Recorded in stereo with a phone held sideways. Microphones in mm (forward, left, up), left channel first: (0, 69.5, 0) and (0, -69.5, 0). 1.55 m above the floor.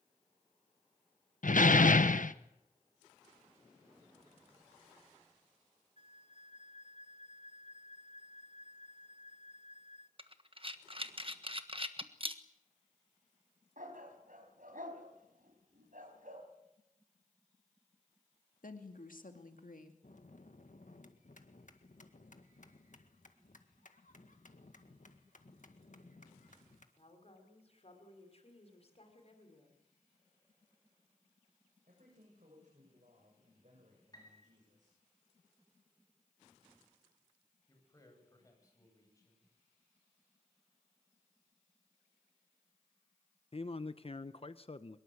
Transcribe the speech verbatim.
Then he grew suddenly grave. Flower gardens, shrubbery, and trees were scattered everywhere. Everything for which we love and venerate the man Jesus. Your prayer perhaps will reach him. Came on the cairn quite suddenly.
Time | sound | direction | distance
1.4 | a door slam | 70° left (ahead or behind) | 1.0 m
6.0 | a flute | 40° right (ahead or behind) | 0.9 m
10.2 | breathing | 40° right (ahead or behind) | 1.4 m
13.8 | a dog barking | 75° right (ahead or behind) | 4.5 m
18.6 | a woman speaking | 75° left (ahead or behind) | 2.5 m
20.0 | a bell | 65° left (ahead or behind) | 1.8 m
27.0 | a woman speaking | 45° left (ahead or behind) | 5.5 m
31.9 | a man speaking | 60° right (ahead or behind) | 7.5 m
34.1 | a piano | 25° left (ahead or behind) | 7.5 m
37.7 | a man speaking | 25° left (ahead or behind) | 9 m
43.5 | a man speaking | 45° left (ahead or behind) | 0.9 m